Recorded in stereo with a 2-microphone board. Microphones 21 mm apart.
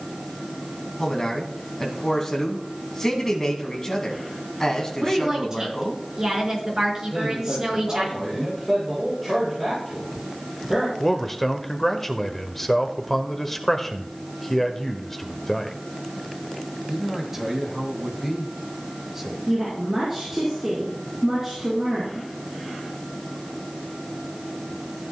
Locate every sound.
1.0 s a man speaking: 20° left (ahead or behind), 2.5 m
5.0 s a woman speaking: 35° right (ahead or behind), 5 m
7.1 s a man speaking: centre (ahead or behind), 7.5 m
11.0 s a man speaking: 15° left (ahead or behind), 1.0 m
16.9 s a man speaking: 20° right (ahead or behind), 2.5 m
19.5 s a woman speaking: 20° right (ahead or behind), 4.5 m